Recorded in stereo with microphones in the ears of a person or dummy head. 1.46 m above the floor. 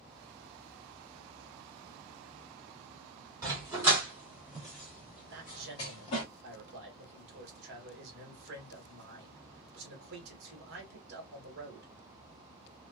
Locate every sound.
3.4 s a dog barking: 20° right (ahead or behind), 1.4 m; by 6.2 s 20° left (ahead or behind), 1.0 m
5.3 s a man speaking: 65° right (ahead or behind), 1.4 m